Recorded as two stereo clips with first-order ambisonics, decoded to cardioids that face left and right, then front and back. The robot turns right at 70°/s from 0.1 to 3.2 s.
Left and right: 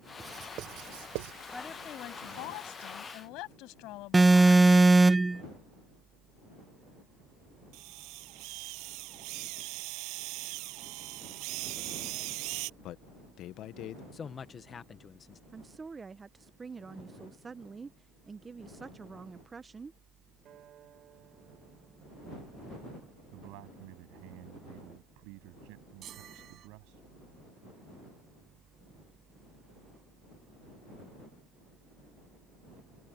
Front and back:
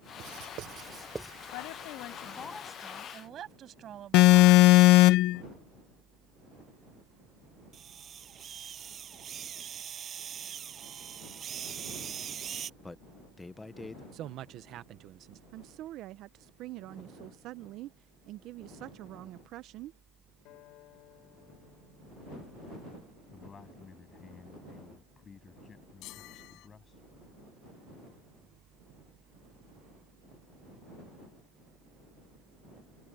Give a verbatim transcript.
But if we went to Boston and left Estrella behind, but day by day, so much has happened to him since. I'm sorry I had to spring it on you so suddenly and give you such a wrong impression. The black knitted hand of the old pleader gently touched the breast.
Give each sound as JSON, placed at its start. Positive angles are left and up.
{"t": 0.2, "sound": "writing", "azimuth_deg": -165}
{"t": 1.5, "sound": "a woman speaking", "azimuth_deg": 5}
{"t": 4.1, "sound": "an alarm", "azimuth_deg": -10}
{"t": 7.7, "sound": "a drill", "azimuth_deg": -115}
{"t": 12.8, "sound": "a man speaking", "azimuth_deg": 80}
{"t": 14.1, "sound": "a man speaking", "azimuth_deg": 150}
{"t": 15.5, "sound": "a woman speaking", "azimuth_deg": -160}
{"t": 20.4, "sound": "a guitar", "azimuth_deg": -35}
{"t": 23.3, "sound": "a man speaking", "azimuth_deg": -70}
{"t": 26.0, "sound": "a chime", "azimuth_deg": -35}